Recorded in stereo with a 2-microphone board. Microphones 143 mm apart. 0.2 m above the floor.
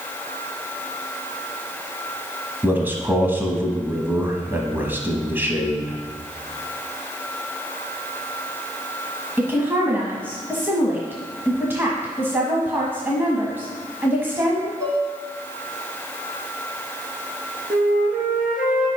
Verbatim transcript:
Let us cross over the river and rest in the shade. It can harmonize, assimilate, and protect the several parts and members, and extend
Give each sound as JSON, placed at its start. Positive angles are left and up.
{"t": 2.6, "sound": "a man speaking", "side_deg": -15, "distance_m": 1.0}
{"t": 9.4, "sound": "a woman speaking", "side_deg": -15, "distance_m": 1.2}
{"t": 14.8, "sound": "dishes clattering", "side_deg": -20, "distance_m": 1.1}
{"t": 17.7, "sound": "a flute", "side_deg": -10, "distance_m": 1.9}